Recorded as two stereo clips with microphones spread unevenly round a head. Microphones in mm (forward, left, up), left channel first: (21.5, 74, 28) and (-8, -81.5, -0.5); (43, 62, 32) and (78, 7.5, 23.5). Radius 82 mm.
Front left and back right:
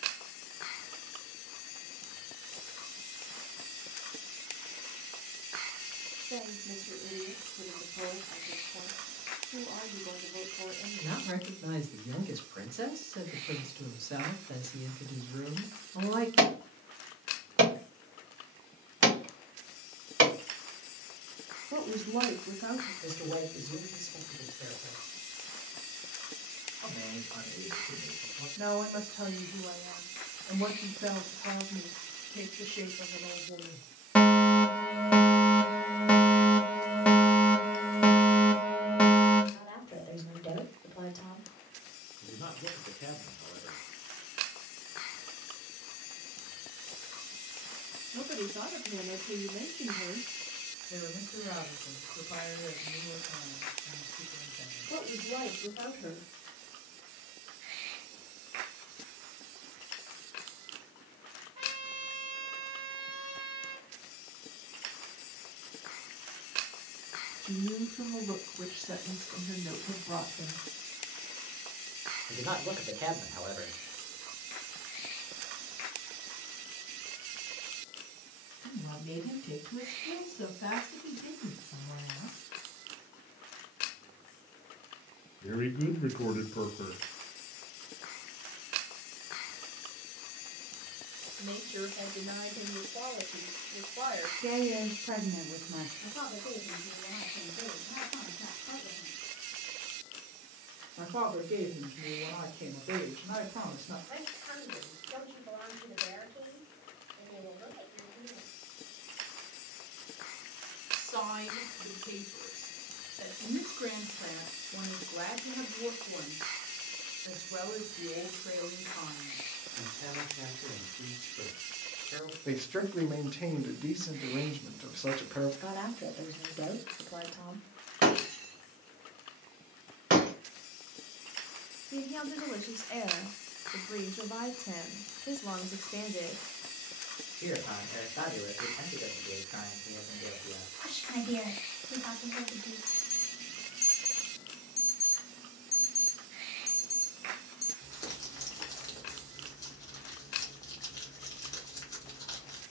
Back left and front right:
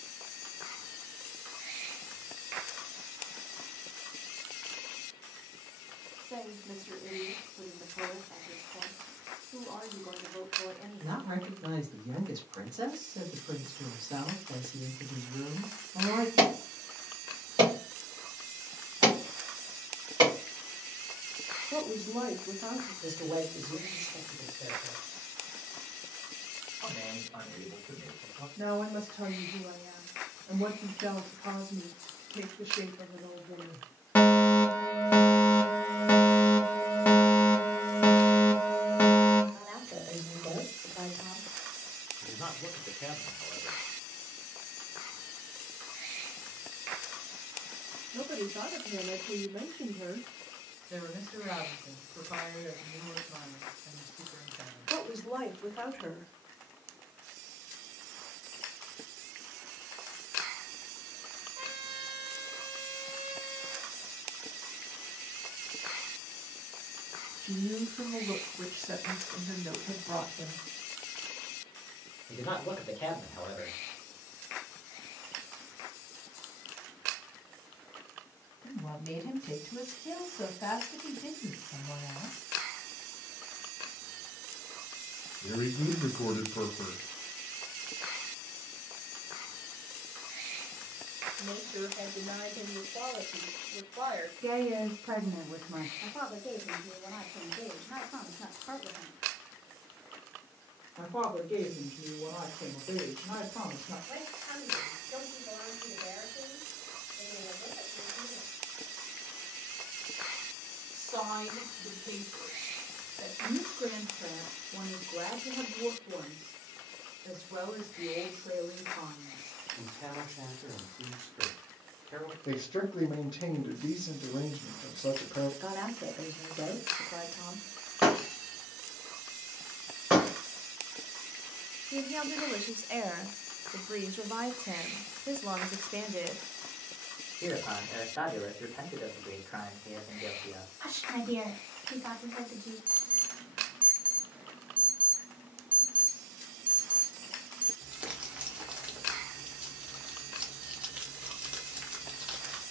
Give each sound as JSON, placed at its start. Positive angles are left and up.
{"t": 6.2, "sound": "a woman speaking", "azimuth_deg": -145, "distance_m": 0.5}
{"t": 11.0, "sound": "a woman speaking", "azimuth_deg": -70, "distance_m": 1.1}
{"t": 16.4, "sound": "an alarm", "azimuth_deg": -90, "distance_m": 1.4}
{"t": 21.7, "sound": "a woman speaking", "azimuth_deg": -125, "distance_m": 0.6}
{"t": 23.0, "sound": "a man speaking", "azimuth_deg": -40, "distance_m": 1.7}
{"t": 26.8, "sound": "a man speaking", "azimuth_deg": -75, "distance_m": 1.6}
{"t": 28.6, "sound": "a woman speaking", "azimuth_deg": -65, "distance_m": 1.3}
{"t": 34.1, "sound": "a fire alarm", "azimuth_deg": 170, "distance_m": 0.6}
{"t": 39.5, "sound": "a woman speaking", "azimuth_deg": 10, "distance_m": 1.1}
{"t": 42.2, "sound": "a man speaking", "azimuth_deg": 50, "distance_m": 0.6}
{"t": 48.1, "sound": "a woman speaking", "azimuth_deg": -55, "distance_m": 1.1}
{"t": 50.9, "sound": "a woman speaking", "azimuth_deg": 20, "distance_m": 1.1}
{"t": 54.9, "sound": "a woman speaking", "azimuth_deg": 40, "distance_m": 0.9}
{"t": 61.5, "sound": "a trumpet", "azimuth_deg": -50, "distance_m": 1.1}
{"t": 67.4, "sound": "a woman speaking", "azimuth_deg": -30, "distance_m": 2.0}
{"t": 72.3, "sound": "a man speaking", "azimuth_deg": -170, "distance_m": 0.7}
{"t": 78.6, "sound": "a woman speaking", "azimuth_deg": 70, "distance_m": 0.7}
{"t": 85.4, "sound": "a man speaking", "azimuth_deg": 130, "distance_m": 0.5}
{"t": 91.4, "sound": "a woman speaking", "azimuth_deg": -40, "distance_m": 0.7}
{"t": 94.4, "sound": "a woman speaking", "azimuth_deg": -60, "distance_m": 0.6}
{"t": 96.0, "sound": "a woman speaking", "azimuth_deg": 35, "distance_m": 0.8}
{"t": 101.0, "sound": "a woman speaking", "azimuth_deg": -145, "distance_m": 0.7}
{"t": 104.1, "sound": "a woman speaking", "azimuth_deg": -30, "distance_m": 1.8}
{"t": 110.9, "sound": "a woman speaking", "azimuth_deg": -60, "distance_m": 1.5}
{"t": 113.4, "sound": "a woman speaking", "azimuth_deg": -85, "distance_m": 0.9}
{"t": 119.8, "sound": "a man speaking", "azimuth_deg": -115, "distance_m": 0.9}
{"t": 122.5, "sound": "a man speaking", "azimuth_deg": 170, "distance_m": 0.6}
{"t": 125.6, "sound": "a woman speaking", "azimuth_deg": 5, "distance_m": 0.8}
{"t": 128.0, "sound": "breaking glass", "azimuth_deg": -145, "distance_m": 0.9}
{"t": 131.9, "sound": "a woman speaking", "azimuth_deg": 0, "distance_m": 0.5}
{"t": 137.4, "sound": "a man speaking", "azimuth_deg": 35, "distance_m": 1.0}
{"t": 140.8, "sound": "a woman speaking", "azimuth_deg": -10, "distance_m": 1.4}
{"t": 142.9, "sound": "an alarm", "azimuth_deg": 5, "distance_m": 0.6}
{"t": 147.8, "sound": "crumpling", "azimuth_deg": 15, "distance_m": 1.0}